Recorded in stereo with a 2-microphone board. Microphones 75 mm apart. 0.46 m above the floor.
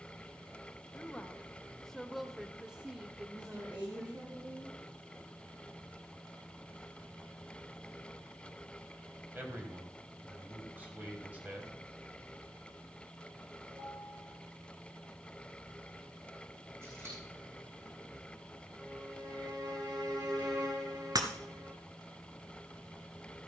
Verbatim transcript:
Throughout, Sir Wilfrid perceived in his face everyone. Luke swayed his head.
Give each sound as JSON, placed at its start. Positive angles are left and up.
{"t": 0.9, "sound": "a woman speaking", "side_deg": 20, "distance_m": 1.4}
{"t": 3.3, "sound": "a woman speaking", "side_deg": -80, "distance_m": 7.0}
{"t": 9.3, "sound": "a man speaking", "side_deg": -25, "distance_m": 2.5}
{"t": 13.7, "sound": "a ringtone", "side_deg": -75, "distance_m": 6.0}
{"t": 16.8, "sound": "scissors", "side_deg": -40, "distance_m": 6.0}
{"t": 18.8, "sound": "a violin", "side_deg": -65, "distance_m": 3.0}
{"t": 21.1, "sound": "breaking glass", "side_deg": -60, "distance_m": 1.2}